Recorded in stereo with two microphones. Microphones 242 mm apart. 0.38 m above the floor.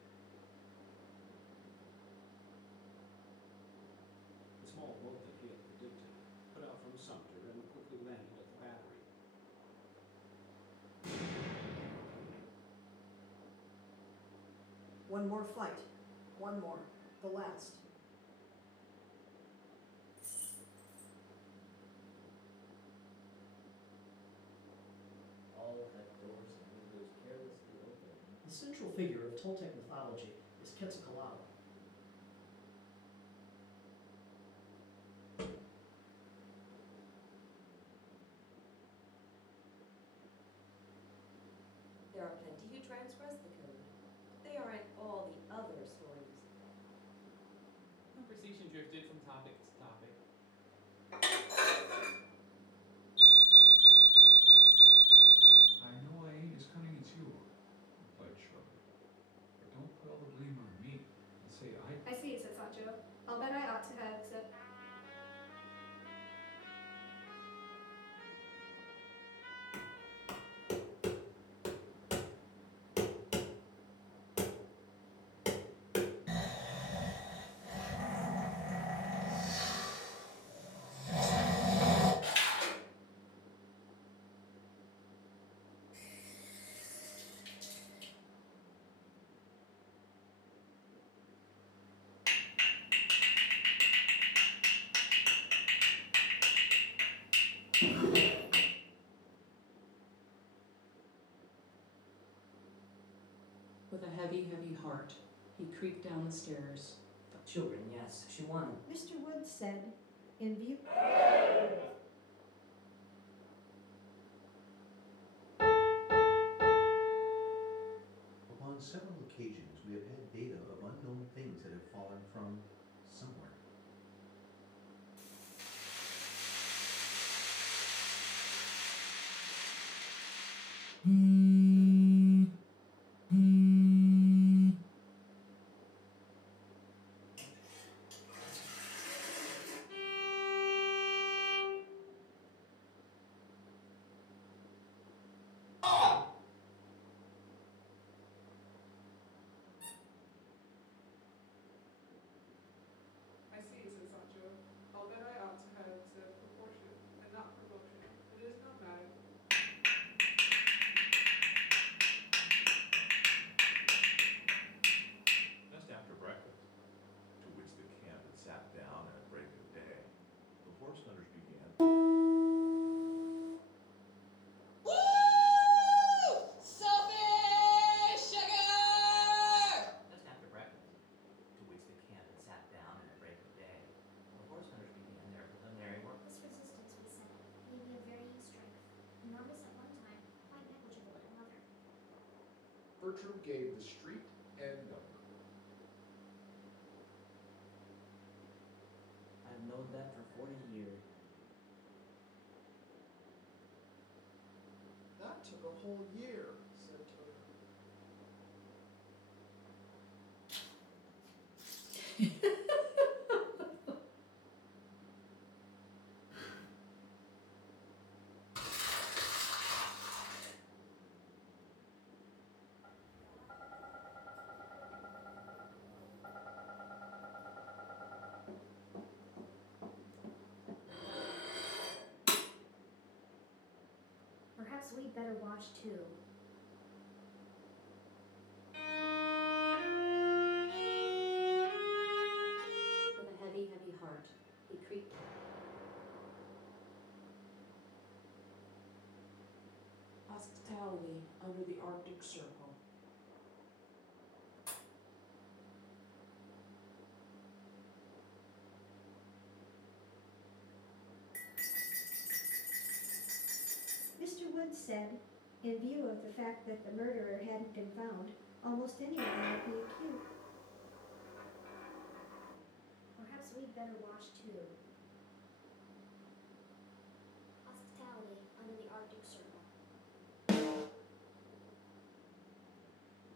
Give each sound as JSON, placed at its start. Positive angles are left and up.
{"t": 4.6, "sound": "a man speaking", "side_deg": 55, "distance_m": 2.0}
{"t": 11.0, "sound": "an explosion", "side_deg": -55, "distance_m": 1.6}
{"t": 15.1, "sound": "a woman speaking", "side_deg": -10, "distance_m": 0.8}
{"t": 20.2, "sound": "keys jangling", "side_deg": 45, "distance_m": 1.0}
{"t": 25.5, "sound": "a man speaking", "side_deg": -35, "distance_m": 1.3}
{"t": 28.4, "sound": "a man speaking", "side_deg": 50, "distance_m": 1.5}
{"t": 35.4, "sound": "a thud", "side_deg": 80, "distance_m": 1.9}
{"t": 42.1, "sound": "a woman speaking", "side_deg": 0, "distance_m": 0.9}
{"t": 48.1, "sound": "a man speaking", "side_deg": -20, "distance_m": 1.0}
{"t": 51.1, "sound": "dishes clattering", "side_deg": 35, "distance_m": 1.0}
{"t": 53.2, "sound": "a fire alarm", "side_deg": 20, "distance_m": 2.0}
{"t": 55.8, "sound": "a man speaking", "side_deg": -45, "distance_m": 1.4}
{"t": 62.0, "sound": "a woman speaking", "side_deg": 55, "distance_m": 1.5}
{"t": 64.5, "sound": "a trumpet", "side_deg": -55, "distance_m": 1.5}
{"t": 69.7, "sound": "knocking", "side_deg": 30, "distance_m": 0.8}
{"t": 76.3, "sound": "snoring", "side_deg": -55, "distance_m": 1.0}
{"t": 82.2, "sound": "a splash", "side_deg": 70, "distance_m": 1.5}
{"t": 85.9, "sound": "a running tap", "side_deg": 65, "distance_m": 1.8}
{"t": 92.3, "sound": "a clap", "side_deg": 15, "distance_m": 1.2}
{"t": 97.8, "sound": "a drawer", "side_deg": -50, "distance_m": 1.2}
{"t": 103.9, "sound": "a woman speaking", "side_deg": -20, "distance_m": 1.0}
{"t": 107.5, "sound": "a man speaking", "side_deg": -40, "distance_m": 1.8}
{"t": 108.9, "sound": "a woman speaking", "side_deg": 20, "distance_m": 0.8}
{"t": 110.8, "sound": "a shout", "side_deg": -45, "distance_m": 2.0}
{"t": 115.6, "sound": "a piano", "side_deg": 25, "distance_m": 1.3}
{"t": 118.5, "sound": "a man speaking", "side_deg": -25, "distance_m": 1.2}
{"t": 125.2, "sound": "keys jangling", "side_deg": 40, "distance_m": 0.8}
{"t": 131.0, "sound": "a phone buzzing", "side_deg": 50, "distance_m": 0.7}
{"t": 137.4, "sound": "a toilet flushing", "side_deg": 30, "distance_m": 1.2}
{"t": 139.9, "sound": "a violin", "side_deg": 50, "distance_m": 2.0}
{"t": 145.8, "sound": "a shout", "side_deg": 0, "distance_m": 1.4}
{"t": 149.8, "sound": "a squeak", "side_deg": 70, "distance_m": 2.0}
{"t": 153.5, "sound": "a woman speaking", "side_deg": 60, "distance_m": 2.0}
{"t": 158.0, "sound": "a drawer", "side_deg": 55, "distance_m": 1.7}
{"t": 159.5, "sound": "a clap", "side_deg": 5, "distance_m": 0.6}
{"t": 165.7, "sound": "a man speaking", "side_deg": -35, "distance_m": 0.9}
{"t": 171.8, "sound": "a piano", "side_deg": -15, "distance_m": 0.7}
{"t": 174.8, "sound": "a shout", "side_deg": 25, "distance_m": 0.8}
{"t": 180.1, "sound": "a man speaking", "side_deg": -10, "distance_m": 1.0}
{"t": 186.2, "sound": "a woman speaking", "side_deg": 65, "distance_m": 1.7}
{"t": 193.0, "sound": "a man speaking", "side_deg": 20, "distance_m": 1.3}
{"t": 199.4, "sound": "a man speaking", "side_deg": 15, "distance_m": 0.9}
{"t": 205.2, "sound": "a woman speaking", "side_deg": -30, "distance_m": 0.9}
{"t": 210.5, "sound": "a zipper", "side_deg": -50, "distance_m": 2.0}
{"t": 211.9, "sound": "a giggle", "side_deg": 40, "distance_m": 0.8}
{"t": 216.3, "sound": "breathing", "side_deg": 80, "distance_m": 0.8}
{"t": 218.6, "sound": "crumpling", "side_deg": 60, "distance_m": 1.9}
{"t": 222.8, "sound": "tapping", "side_deg": 20, "distance_m": 1.2}
{"t": 228.5, "sound": "running footsteps", "side_deg": -60, "distance_m": 1.7}
{"t": 230.8, "sound": "dishes clattering", "side_deg": -55, "distance_m": 1.0}
{"t": 232.3, "sound": "breaking glass", "side_deg": 45, "distance_m": 0.8}
{"t": 234.6, "sound": "a woman speaking", "side_deg": 10, "distance_m": 1.0}
{"t": 238.7, "sound": "a violin", "side_deg": -50, "distance_m": 0.9}
{"t": 243.2, "sound": "a woman speaking", "side_deg": -10, "distance_m": 1.0}
{"t": 245.1, "sound": "an explosion", "side_deg": -40, "distance_m": 1.1}
{"t": 250.3, "sound": "a woman speaking", "side_deg": 15, "distance_m": 0.9}
{"t": 254.7, "sound": "a pop", "side_deg": 15, "distance_m": 1.0}
{"t": 261.3, "sound": "cutlery clinking", "side_deg": -55, "distance_m": 1.3}
{"t": 264.2, "sound": "a woman speaking", "side_deg": 65, "distance_m": 1.9}
{"t": 269.2, "sound": "a dropped coin", "side_deg": 75, "distance_m": 1.6}
{"t": 273.2, "sound": "a woman speaking", "side_deg": 35, "distance_m": 1.7}
{"t": 277.6, "sound": "a woman speaking", "side_deg": 25, "distance_m": 1.1}
{"t": 280.5, "sound": "a snare drum", "side_deg": 0, "distance_m": 0.7}